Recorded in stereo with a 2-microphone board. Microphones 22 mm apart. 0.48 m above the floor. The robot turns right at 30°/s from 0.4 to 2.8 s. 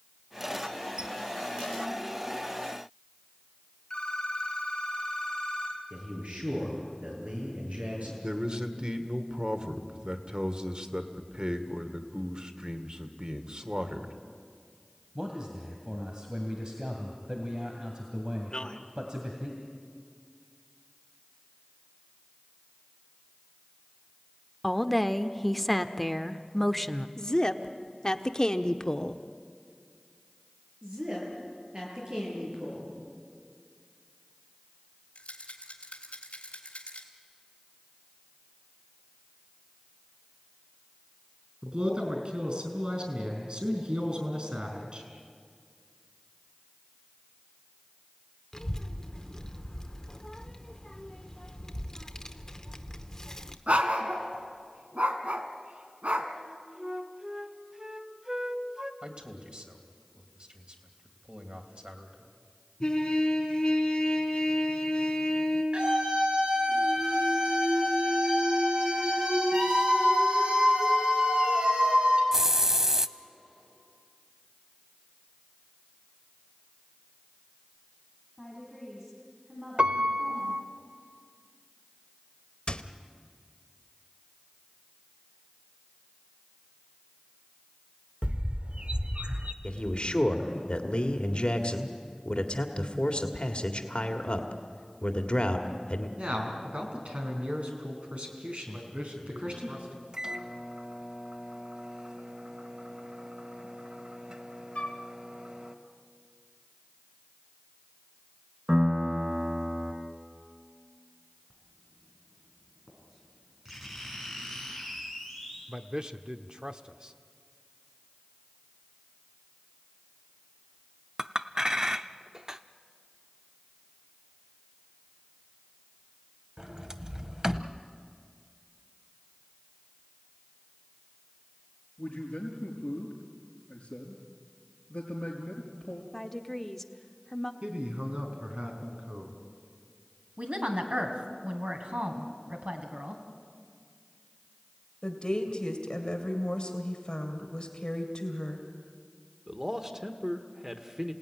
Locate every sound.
1.0 s a squeak: 55° right (ahead or behind), 0.8 m; by 1.1 s 60° right (ahead or behind), 0.8 m
3.9 s a phone ringing: 35° left (ahead or behind), 3 m
5.9 s a man speaking: 80° right, 8.5 m
8.2 s a man speaking: 40° right (ahead or behind), 1.7 m
15.2 s a man speaking: 35° right (ahead or behind), 2.5 m
18.5 s a man speaking: 40° left (ahead or behind), 1.3 m
24.6 s a woman speaking: 5° left (ahead or behind), 0.9 m
27.2 s a woman speaking: 30° left (ahead or behind), 0.9 m
30.8 s a woman speaking: 40° right (ahead or behind), 8 m
35.1 s a rattle: 60° left (ahead or behind), 3 m
41.6 s a man speaking: 45° right (ahead or behind), 5 m
48.5 s a child speaking: 25° left (ahead or behind), 0.9 m
53.7 s a dog barking: 75° right (ahead or behind), 1.7 m
56.4 s a flute: 25° right (ahead or behind), 1.1 m
59.0 s a man speaking: 50° right (ahead or behind), 3 m
62.8 s a trumpet: 30° left (ahead or behind), 4.5 m
65.7 s a scream: 55° right (ahead or behind), 7 m
72.3 s a hiss: 20° right (ahead or behind), 0.5 m
78.4 s a woman speaking: 25° right (ahead or behind), 4.5 m
79.8 s a piano: 55° right (ahead or behind), 1.4 m
82.7 s a squeak: 50° left (ahead or behind), 1.0 m
88.2 s a bird: 55° right (ahead or behind), 0.8 m
89.6 s a man speaking: 50° left (ahead or behind), 1.9 m
96.2 s a man speaking: 60° right (ahead or behind), 4 m
98.7 s a man speaking: 80° right, 5 m
100.1 s a microwave: 35° right (ahead or behind), 1.7 m
104.8 s a flute: 55° left (ahead or behind), 1.6 m
108.7 s a piano: 40° right (ahead or behind), 3 m
111.5 s writing: 15° right (ahead or behind), 5.5 m
115.7 s a man speaking: 35° right (ahead or behind), 0.9 m
121.2 s a clink: 25° right (ahead or behind), 0.6 m
126.6 s a sliding door: 25° right (ahead or behind), 0.9 m
132.0 s a man speaking: 50° left (ahead or behind), 5 m
136.1 s a woman speaking: 10° left (ahead or behind), 1.2 m
137.6 s a man speaking: 75° right (ahead or behind), 4 m
140.4 s a woman speaking: 75° right (ahead or behind), 3 m
145.0 s a woman speaking: 40° left (ahead or behind), 2.5 m
149.5 s a man speaking: 20° right (ahead or behind), 1.5 m